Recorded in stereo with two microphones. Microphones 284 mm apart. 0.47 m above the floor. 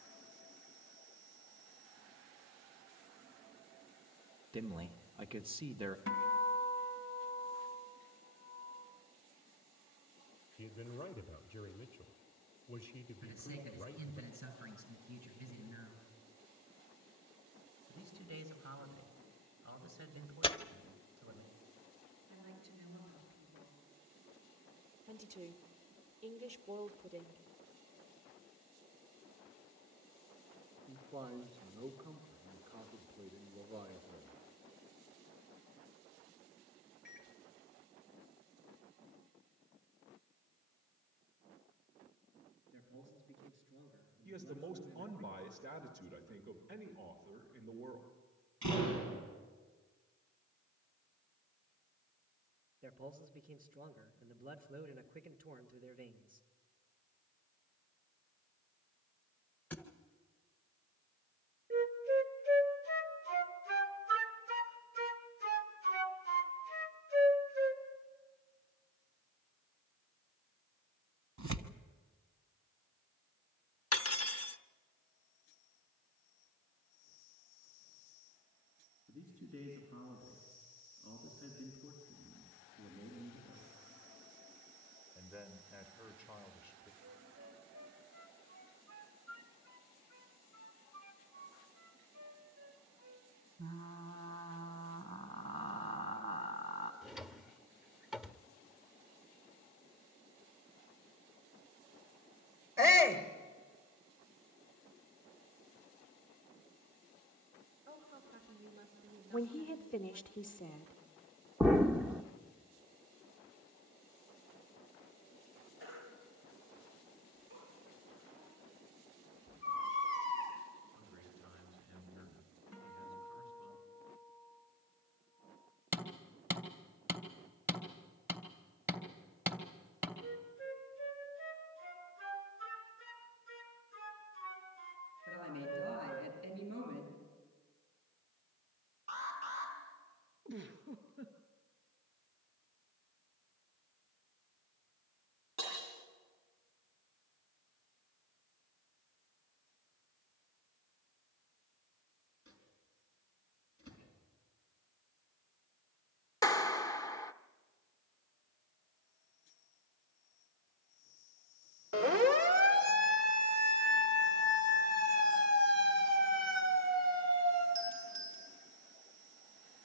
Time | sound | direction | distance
4.5 | a man speaking | 20° right (ahead or behind) | 0.7 m
6.1 | a guitar | 70° right (ahead or behind) | 2.5 m
10.6 | a man speaking | 25° left (ahead or behind) | 0.9 m
13.2 | a man speaking | 80° right | 5.5 m
17.9 | a man speaking | 65° right (ahead or behind) | 3 m
20.4 | tearing paper | 20° left (ahead or behind) | 0.7 m
22.3 | a woman speaking | 65° right (ahead or behind) | 8 m
25.1 | a woman speaking | 25° right (ahead or behind) | 0.9 m
30.9 | a man speaking | 15° right (ahead or behind) | 1.1 m
37.0 | a microwave | centre (ahead or behind) | 1.8 m
42.7 | a man speaking | 45° right (ahead or behind) | 5.5 m
44.2 | a man speaking | 40° right (ahead or behind) | 1.9 m
48.6 | a door slam | 85° right | 8 m
52.8 | a man speaking | 30° right (ahead or behind) | 1.2 m
59.7 | a thud | 5° left (ahead or behind) | 1.6 m
61.7 | a flute | 35° right (ahead or behind) | 1.7 m
71.4 | tearing paper | 85° right | 0.9 m
73.9 | cutlery clinking | 55° left (ahead or behind) | 0.6 m
79.1 | a man speaking | 55° right (ahead or behind) | 4.5 m
85.2 | a man speaking | 5° right (ahead or behind) | 1.8 m
87.0 | a flute | 70° right (ahead or behind) | 2.0 m
93.6 | frying | 75° right (ahead or behind) | 1.7 m
97.0 | a drawer | centre (ahead or behind) | 0.6 m
102.8 | a shout | 10° right (ahead or behind) | 2.5 m
107.9 | a woman speaking | 35° right (ahead or behind) | 2 m
109.3 | a woman speaking | 30° left (ahead or behind) | 0.9 m
111.6 | an explosion | 5° right (ahead or behind) | 0.9 m
115.8 | a baby crying | 45° right (ahead or behind) | 7 m
121.0 | a man speaking | 75° right (ahead or behind) | 6.5 m
122.7 | a guitar | 5° right (ahead or behind) | 5.5 m
125.9 | hammering | 10° right (ahead or behind) | 2 m
130.2 | a flute | 45° right (ahead or behind) | 5 m
135.3 | a woman speaking | 60° right (ahead or behind) | 8.5 m
139.1 | an alarm | 25° right (ahead or behind) | 7 m
140.4 | a giggle | 45° right (ahead or behind) | 1.9 m
145.6 | breaking glass | 70° right (ahead or behind) | 9.5 m
152.4 | a microwave | 55° right (ahead or behind) | 4.5 m
156.4 | a clap | 15° left (ahead or behind) | 0.7 m
161.9 | a siren | 45° right (ahead or behind) | 2 m
167.8 | a doorbell | 75° right (ahead or behind) | 10 m